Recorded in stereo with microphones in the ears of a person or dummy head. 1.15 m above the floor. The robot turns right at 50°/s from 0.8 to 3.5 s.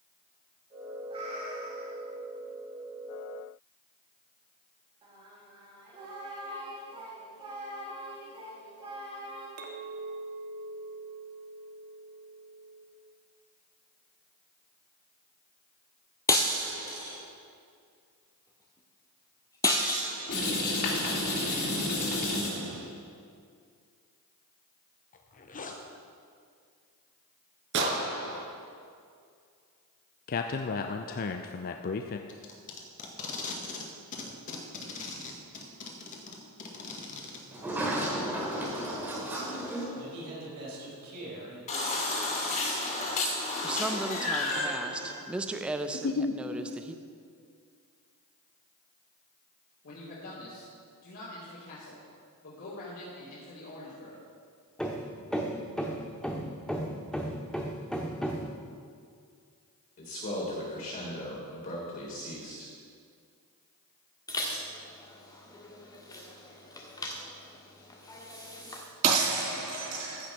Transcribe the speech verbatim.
Captain Rattlin turned from that briefing. He had the best of care. For some little time past, Mister Edison had noticed that he... When you have done this, do not enter the castle, but go round it and enter the orange grove. It swelled to a crescendo, abruptly ceased.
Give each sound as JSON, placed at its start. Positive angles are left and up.
{"t": 1.1, "sound": "a cat meowing", "azimuth_deg": -155, "distance_m": 4.0}
{"t": 5.0, "sound": "singing", "side_deg": -30, "distance_m": 3.0}
{"t": 9.6, "sound": "a clink", "side_deg": -50, "distance_m": 1.1}
{"t": 16.3, "sound": "breaking glass", "side_deg": 15, "distance_m": 2.0}
{"t": 20.3, "sound": "writing", "side_deg": 55, "distance_m": 3.0}
{"t": 25.1, "sound": "a zipper", "side_deg": 40, "distance_m": 1.0}
{"t": 27.7, "sound": "an explosion", "side_deg": -65, "distance_m": 4.0}
{"t": 30.3, "sound": "a man speaking", "side_deg": 45, "distance_m": 0.5}
{"t": 32.3, "sound": "tape being pulled", "side_deg": 40, "distance_m": 1.7}
{"t": 37.5, "sound": "a sliding door", "side_deg": -10, "distance_m": 1.2}
{"t": 40.0, "sound": "a man speaking", "side_deg": -80, "distance_m": 4.5}
{"t": 41.7, "sound": "a baby crying", "side_deg": 40, "distance_m": 3.0}
{"t": 43.6, "sound": "a woman speaking", "side_deg": -10, "distance_m": 0.6}
{"t": 45.9, "sound": "a giggle", "side_deg": 45, "distance_m": 0.7}
{"t": 49.8, "sound": "a man speaking", "side_deg": 70, "distance_m": 3.0}
{"t": 54.8, "sound": "hammering", "side_deg": 0, "distance_m": 0.9}
{"t": 60.0, "sound": "a man speaking", "side_deg": 40, "distance_m": 4.0}
{"t": 64.3, "sound": "dishes clattering", "side_deg": 20, "distance_m": 1.6}
{"t": 69.0, "sound": "breaking glass", "side_deg": -40, "distance_m": 4.0}